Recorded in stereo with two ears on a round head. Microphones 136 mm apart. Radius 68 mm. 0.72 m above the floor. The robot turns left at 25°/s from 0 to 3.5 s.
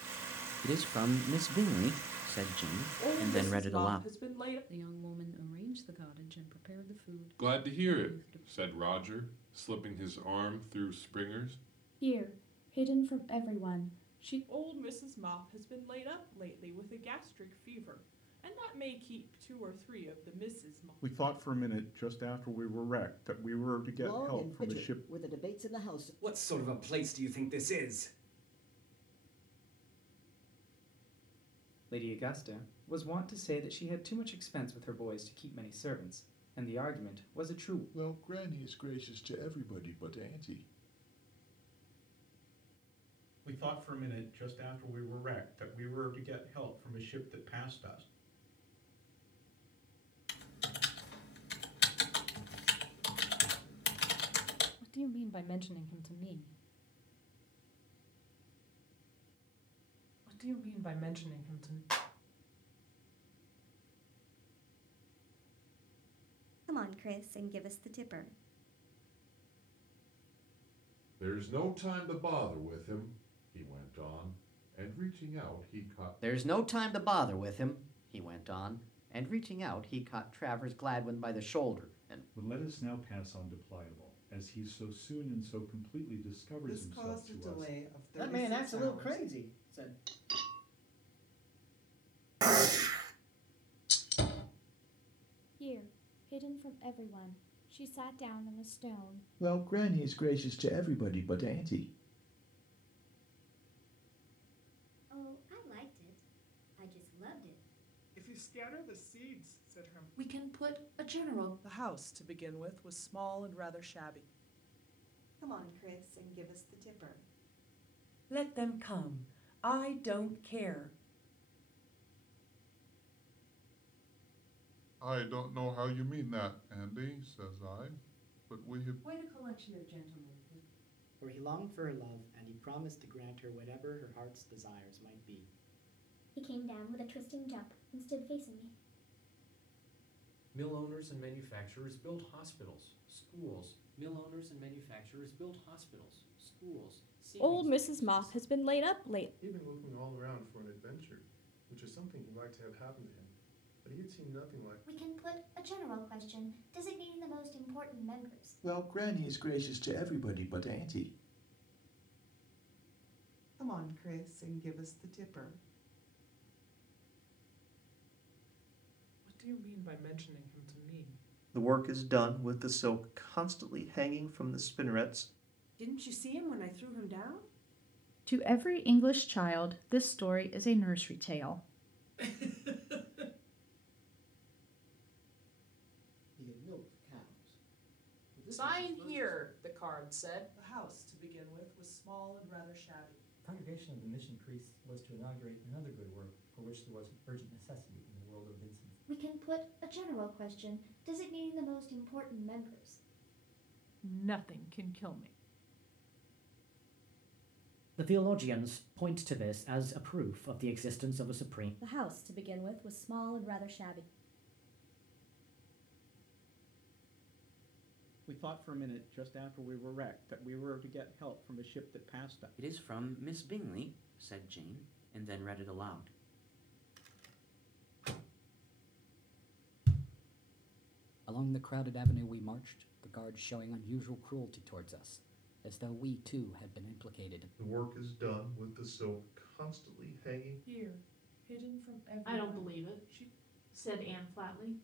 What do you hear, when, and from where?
0.6 s a man speaking: 115° right, 0.5 m; by 4.0 s 175° left, 0.5 m
3.0 s a woman speaking: 40° left (ahead or behind), 1.8 m; by 4.6 s 30° left (ahead or behind), 1.8 m
4.7 s a woman speaking: 50° right (ahead or behind), 1.0 m
7.4 s a man speaking: 50° right (ahead or behind), 1.5 m
12.0 s a woman speaking: 35° left (ahead or behind), 1.3 m
14.5 s a woman speaking: 50° right (ahead or behind), 1.5 m
21.0 s a man speaking: 25° left (ahead or behind), 0.8 m
24.0 s a man speaking: 30° left (ahead or behind), 0.7 m
26.2 s a man speaking: 65° right (ahead or behind), 2.5 m
31.9 s a man speaking: 30° left (ahead or behind), 1.4 m
37.9 s a man speaking: 35° left (ahead or behind), 1.0 m
43.5 s a man speaking: 70° right (ahead or behind), 4 m
50.3 s typing on a keyboard: 75° left (ahead or behind), 1.1 m
54.8 s a woman speaking: 35° left (ahead or behind), 0.7 m
60.3 s a woman speaking: centre (ahead or behind), 3.5 m
61.9 s a clap: 5° left (ahead or behind), 3 m
66.7 s a woman speaking: 65° right (ahead or behind), 0.9 m
71.2 s a man speaking: 45° right (ahead or behind), 2 m
76.2 s a man speaking: 5° left (ahead or behind), 1.0 m
82.3 s a man speaking: 10° left (ahead or behind), 1.2 m
86.7 s a woman speaking: 45° left (ahead or behind), 1.7 m
88.2 s a man speaking: 25° left (ahead or behind), 1.6 m
90.1 s cutlery clinking: 35° right (ahead or behind), 0.9 m
92.4 s a gunshot: 25° right (ahead or behind), 1.2 m
93.9 s a gunshot: 80° left, 1.5 m
95.6 s a woman speaking: 35° left (ahead or behind), 0.9 m
99.4 s a man speaking: 25° left (ahead or behind), 0.7 m
105.1 s a woman speaking: 55° right (ahead or behind), 1.9 m
108.2 s a woman speaking: 50° left (ahead or behind), 1.5 m
110.2 s a woman speaking: 65° right (ahead or behind), 2 m
111.6 s a woman speaking: centre (ahead or behind), 0.7 m
115.4 s a woman speaking: 35° right (ahead or behind), 2.5 m
118.3 s a woman speaking: 15° left (ahead or behind), 1.3 m
125.0 s a man speaking: 5° right (ahead or behind), 1.2 m
129.0 s a woman speaking: 35° right (ahead or behind), 4 m
131.2 s a man speaking: 60° right (ahead or behind), 1.6 m
136.4 s a woman speaking: 40° left (ahead or behind), 1.4 m
140.5 s a man speaking: 25° left (ahead or behind), 3 m
144.0 s a man speaking: 40° right (ahead or behind), 1.8 m
147.4 s a woman speaking: 45° left (ahead or behind), 0.6 m
149.4 s a man speaking: 70° right (ahead or behind), 3.5 m
154.9 s a woman speaking: 15° right (ahead or behind), 4 m
158.6 s a man speaking: 25° left (ahead or behind), 1.6 m
163.6 s a woman speaking: centre (ahead or behind), 3 m
169.2 s a woman speaking: 80° right, 2 m
171.5 s a man speaking: 20° right (ahead or behind), 0.8 m
175.8 s a woman speaking: 40° right (ahead or behind), 1.6 m
178.3 s a woman speaking: 10° left (ahead or behind), 0.5 m
182.2 s a giggle: 70° right (ahead or behind), 3.5 m
186.4 s a man speaking: 30° right (ahead or behind), 4.5 m
188.5 s a woman speaking: 20° right (ahead or behind), 1.9 m
190.6 s a woman speaking: 25° right (ahead or behind), 4.5 m
193.4 s a man speaking: 20° right (ahead or behind), 4.5 m
199.1 s a woman speaking: 55° right (ahead or behind), 1.9 m
204.0 s a woman speaking: 10° left (ahead or behind), 0.6 m
208.0 s a man speaking: 50° right (ahead or behind), 0.8 m
211.8 s a woman speaking: 35° right (ahead or behind), 0.8 m
218.3 s a man speaking: 30° right (ahead or behind), 0.6 m
222.6 s a man speaking: 10° right (ahead or behind), 1.4 m
227.0 s a rattle: 80° right, 1.7 m
229.9 s a thud: 85° right, 3 m
231.3 s a man speaking: 30° left (ahead or behind), 0.6 m
237.6 s a man speaking: 65° right (ahead or behind), 3.5 m
240.7 s a woman speaking: 65° right (ahead or behind), 3 m
242.2 s a woman speaking: 15° left (ahead or behind), 2.5 m